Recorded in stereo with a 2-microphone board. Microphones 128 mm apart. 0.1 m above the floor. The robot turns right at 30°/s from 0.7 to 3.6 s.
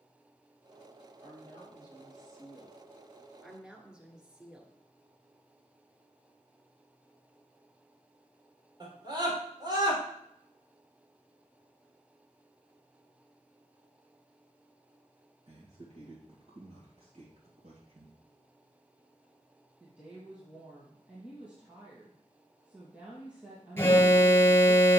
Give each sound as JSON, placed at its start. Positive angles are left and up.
{"t": 1.2, "sound": "a woman speaking", "azimuth_deg": -70, "distance_m": 2.5}
{"t": 3.4, "sound": "a woman speaking", "side_deg": -5, "distance_m": 1.5}
{"t": 8.8, "sound": "a scream", "side_deg": -35, "distance_m": 5.0}
{"t": 15.5, "sound": "a man speaking", "side_deg": -55, "distance_m": 3.0}
{"t": 19.8, "sound": "a woman speaking", "side_deg": -10, "distance_m": 3.0}
{"t": 23.8, "sound": "an alarm", "side_deg": 20, "distance_m": 1.1}